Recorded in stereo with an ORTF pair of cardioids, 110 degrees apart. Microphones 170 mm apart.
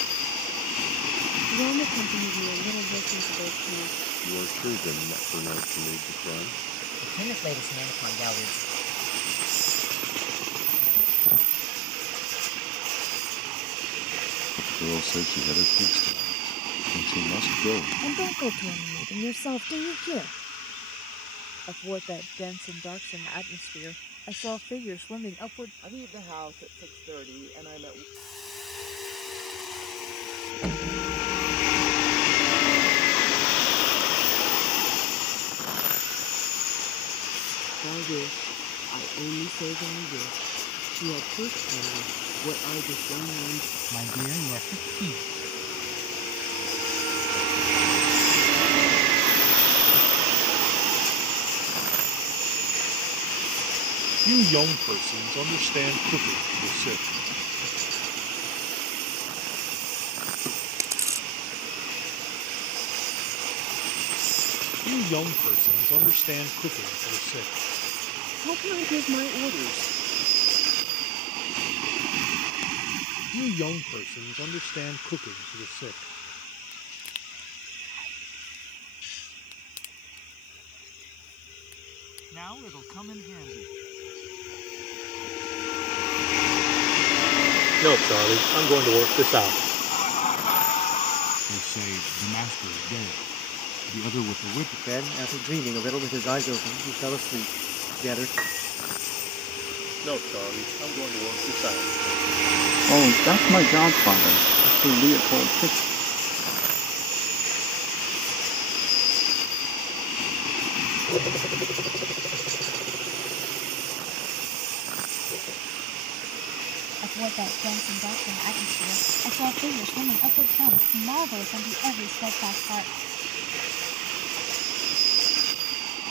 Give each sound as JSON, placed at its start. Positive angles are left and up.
{"t": 1.5, "sound": "a woman speaking", "azimuth_deg": 65}
{"t": 4.2, "sound": "a man speaking", "azimuth_deg": 60}
{"t": 7.0, "sound": "a man speaking", "azimuth_deg": 55}
{"t": 14.6, "sound": "a man speaking", "azimuth_deg": 25}
{"t": 18.0, "sound": "a woman speaking", "azimuth_deg": 20}
{"t": 21.7, "sound": "a woman speaking", "azimuth_deg": 15}
{"t": 25.8, "sound": "a woman speaking", "azimuth_deg": -35}
{"t": 28.1, "sound": "a hiss", "azimuth_deg": 0}
{"t": 30.6, "sound": "an explosion", "azimuth_deg": -5}
{"t": 37.8, "sound": "a woman speaking", "azimuth_deg": 35}
{"t": 43.9, "sound": "a man speaking", "azimuth_deg": -5}
{"t": 54.2, "sound": "a man speaking", "azimuth_deg": -45}
{"t": 60.5, "sound": "chewing", "azimuth_deg": -20}
{"t": 64.8, "sound": "a man speaking", "azimuth_deg": 50}
{"t": 68.4, "sound": "a woman speaking", "azimuth_deg": -55}
{"t": 73.3, "sound": "a man speaking", "azimuth_deg": 50}
{"t": 76.7, "sound": "a pop", "azimuth_deg": 50}
{"t": 82.3, "sound": "a man speaking", "azimuth_deg": 0}
{"t": 87.8, "sound": "a man speaking", "azimuth_deg": -10}
{"t": 89.7, "sound": "laughter", "azimuth_deg": 40}
{"t": 91.5, "sound": "a man speaking", "azimuth_deg": 45}
{"t": 94.9, "sound": "a man speaking", "azimuth_deg": 5}
{"t": 98.4, "sound": "a piano", "azimuth_deg": -5}
{"t": 100.0, "sound": "a man speaking", "azimuth_deg": 0}
{"t": 102.9, "sound": "a man speaking", "azimuth_deg": 5}
{"t": 111.1, "sound": "cutlery clinking", "azimuth_deg": 25}
{"t": 117.0, "sound": "a woman speaking", "azimuth_deg": -35}